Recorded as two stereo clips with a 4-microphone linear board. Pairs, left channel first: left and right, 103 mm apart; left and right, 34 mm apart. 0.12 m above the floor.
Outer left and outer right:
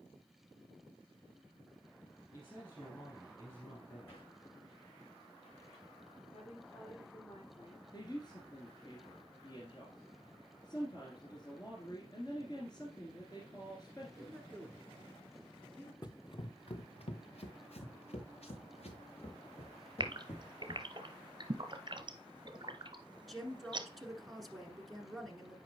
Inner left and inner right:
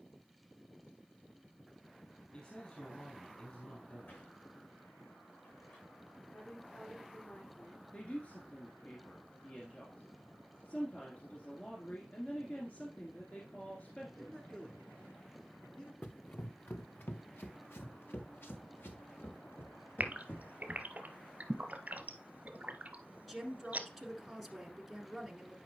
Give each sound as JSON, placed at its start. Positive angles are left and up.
{"t": 2.3, "sound": "a man speaking", "side_deg": 45, "distance_m": 3.0}
{"t": 4.1, "sound": "a sliding door", "side_deg": 65, "distance_m": 5.0}
{"t": 6.3, "sound": "a woman speaking", "side_deg": 70, "distance_m": 3.5}
{"t": 7.9, "sound": "a woman speaking", "side_deg": 45, "distance_m": 1.8}
{"t": 14.2, "sound": "a man speaking", "side_deg": 20, "distance_m": 1.7}
{"t": 16.0, "sound": "running footsteps", "side_deg": 45, "distance_m": 0.7}
{"t": 20.0, "sound": "a gasp", "side_deg": -50, "distance_m": 0.9}
{"t": 23.2, "sound": "a woman speaking", "side_deg": 0, "distance_m": 1.5}